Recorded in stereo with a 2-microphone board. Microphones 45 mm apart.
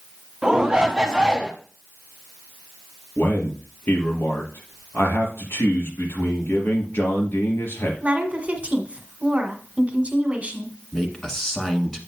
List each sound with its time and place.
0.4 s a shout: 15° right (ahead or behind), 1.3 m
3.2 s a man speaking: 65° left (ahead or behind), 3 m
8.0 s a woman speaking: 30° right (ahead or behind), 1.5 m
10.9 s a man speaking: 10° left (ahead or behind), 1.6 m